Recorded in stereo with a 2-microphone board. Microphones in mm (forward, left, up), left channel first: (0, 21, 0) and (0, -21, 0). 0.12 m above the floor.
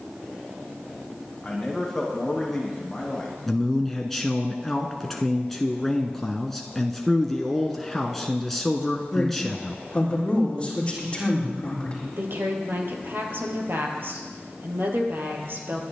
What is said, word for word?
I never felt more relieved in my life. The moon had shone out between two rain clouds and threw the old house into silver and shadow. Of the rules which determined property. They carried blanket packs on their backs and leather bags filled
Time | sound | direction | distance
1.4 | a man speaking | 5° left (ahead or behind) | 5 m
3.5 | a man speaking | 10° left (ahead or behind) | 1.1 m
9.1 | a man speaking | 20° left (ahead or behind) | 7 m
12.2 | a woman speaking | 55° right (ahead or behind) | 3 m